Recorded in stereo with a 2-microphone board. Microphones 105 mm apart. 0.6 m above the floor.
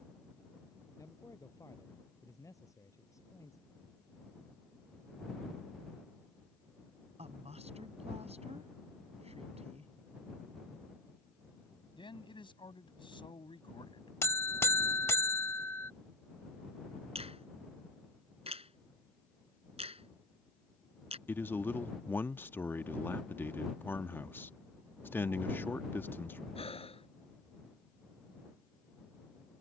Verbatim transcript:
Now before I go farther, it is necessary to explain something. A mustard plaster? Shrieked he. Again, it is ordered so recorded. It is a little one-story dilapidated farmhouse, standing a short distance from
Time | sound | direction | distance
1.0 | a man speaking | 30° left (ahead or behind) | ?
7.2 | a woman speaking | 75° right (ahead or behind) | ?
11.9 | a man speaking | 50° left (ahead or behind) | ?
14.2 | a buzzer | 25° left (ahead or behind) | ?
17.1 | a finger snap | 65° right (ahead or behind) | ?
21.3 | a man speaking | 20° left (ahead or behind) | ?
26.6 | breathing | 65° left (ahead or behind) | ?